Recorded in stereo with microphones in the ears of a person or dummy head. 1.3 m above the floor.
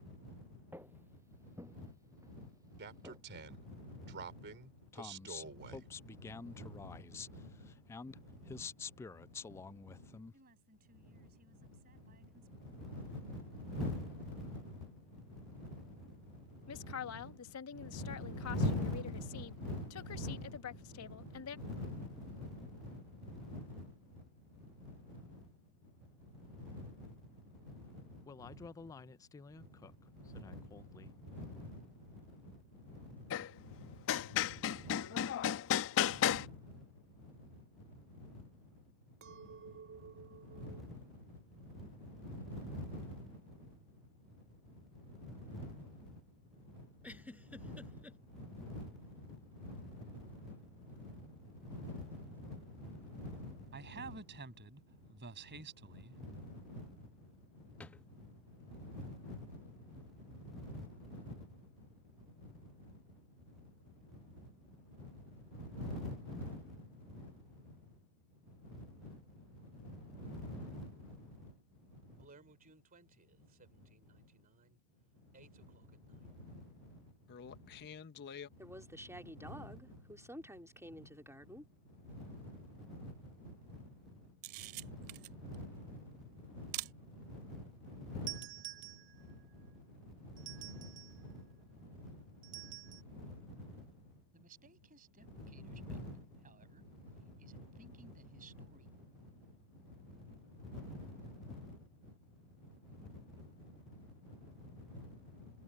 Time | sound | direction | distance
0.7 | footsteps | 15° right (ahead or behind) | ?
2.8 | a man speaking | 65° right (ahead or behind) | ?
4.9 | a man speaking | 15° left (ahead or behind) | ?
10.3 | a woman speaking | 45° right (ahead or behind) | ?
16.7 | a woman speaking | 75° left (ahead or behind) | ?
28.2 | a woman speaking | 20° left (ahead or behind) | ?
33.3 | hammering | 65° left (ahead or behind) | ?
39.2 | a clink | 70° right (ahead or behind) | ?
47.0 | a giggle | 15° right (ahead or behind) | ?
53.7 | a man speaking | 65° right (ahead or behind) | ?
57.8 | a drawer | 5° left (ahead or behind) | ?
72.2 | a man speaking | 40° right (ahead or behind) | ?
77.3 | a man speaking | 55° left (ahead or behind) | ?
78.6 | a woman speaking | 10° right (ahead or behind) | ?
84.4 | a camera shutter | 40° right (ahead or behind) | ?
88.3 | a doorbell | 70° right (ahead or behind) | ?
94.3 | a man speaking | 50° right (ahead or behind) | ?